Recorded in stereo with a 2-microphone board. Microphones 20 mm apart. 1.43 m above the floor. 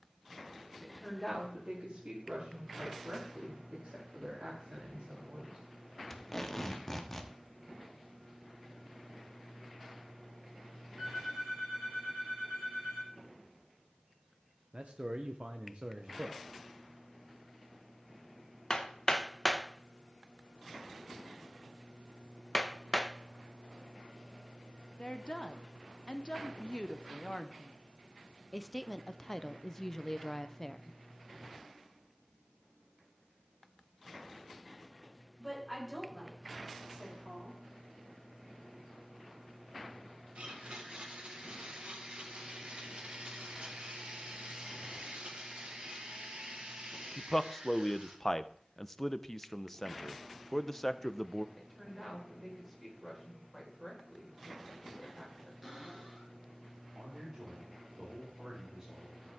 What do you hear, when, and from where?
0.8 s a woman speaking: 45° right (ahead or behind), 4 m; by 5.6 s 70° right (ahead or behind), 3.5 m
6.1 s tape being pulled: 15° left (ahead or behind), 1.2 m
11.0 s a phone ringing: 50° right (ahead or behind), 6.5 m
14.7 s a man speaking: 75° right (ahead or behind), 0.7 m
18.7 s hammering: 40° left (ahead or behind), 0.7 m
25.0 s a woman speaking: 50° left (ahead or behind), 0.6 m
28.5 s a woman speaking: 20° left (ahead or behind), 0.6 m
35.4 s a woman speaking: 30° right (ahead or behind), 7.5 m
40.4 s a blender: 75° right (ahead or behind), 1.6 m
47.2 s a man speaking: 20° left (ahead or behind), 0.6 m
51.5 s a woman speaking: 10° right (ahead or behind), 4.5 m
55.6 s a cupboard door: 15° right (ahead or behind), 6 m
56.9 s a man speaking: 35° right (ahead or behind), 5 m